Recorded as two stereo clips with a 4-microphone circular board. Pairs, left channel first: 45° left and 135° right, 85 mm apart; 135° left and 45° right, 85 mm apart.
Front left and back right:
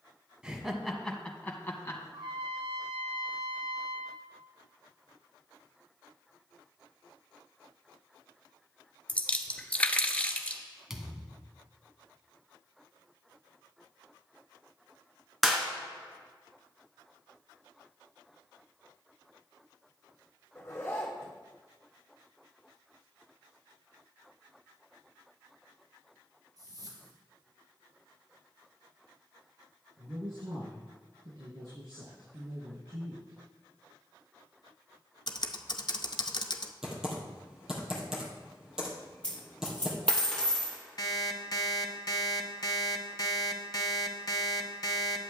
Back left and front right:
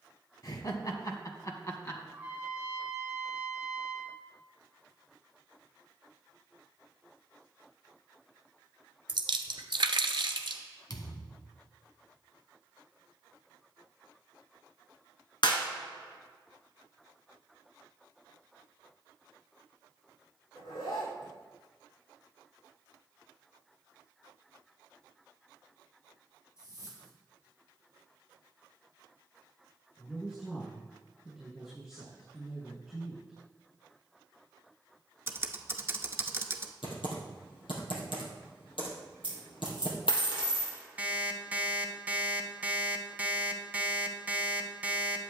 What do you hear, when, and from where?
0.4 s laughter: 150° left, 1.5 m; by 2.0 s 90° left, 1.6 m
2.1 s a trumpet: 115° right, 1.4 m
9.1 s a splash: 30° right, 0.8 m
10.9 s a thud: 140° left, 1.0 m
15.4 s a clap: 135° left, 2 m
20.6 s a zipper: 105° left, 3 m
26.6 s a whoosh: 175° right, 2.0 m
30.0 s a man speaking: 135° right, 4.5 m
35.3 s typing on a keyboard: 15° left, 0.7 m
36.8 s typing on a keyboard: 140° left, 3 m
39.2 s a dropped coin: 125° left, 3.5 m
41.0 s an alarm clock: 20° left, 0.9 m